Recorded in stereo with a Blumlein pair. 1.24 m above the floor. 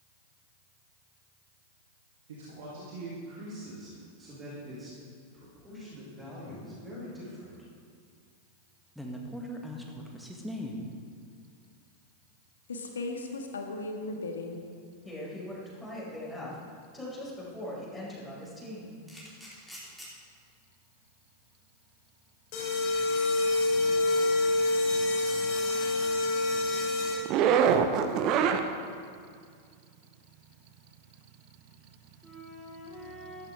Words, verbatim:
Its quantity increases so that its proportionate value is very different. Then the porter asked what was his name. His face was ugly and forbidding. Here he worked quietly enough till just before he entered on his tea.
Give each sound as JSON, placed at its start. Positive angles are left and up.
{"t": 2.3, "sound": "a man speaking", "azimuth_deg": -60, "distance_m": 2.5}
{"t": 8.9, "sound": "a woman speaking", "azimuth_deg": 0, "distance_m": 2.0}
{"t": 12.7, "sound": "a woman speaking", "azimuth_deg": 70, "distance_m": 1.7}
{"t": 15.1, "sound": "a woman speaking", "azimuth_deg": 5, "distance_m": 5.0}
{"t": 19.1, "sound": "a camera shutter", "azimuth_deg": 0, "distance_m": 3.5}
{"t": 22.5, "sound": "an alarm", "azimuth_deg": 45, "distance_m": 3.5}
{"t": 27.2, "sound": "a zipper", "azimuth_deg": -40, "distance_m": 0.8}
{"t": 32.2, "sound": "a flute", "azimuth_deg": 5, "distance_m": 2.5}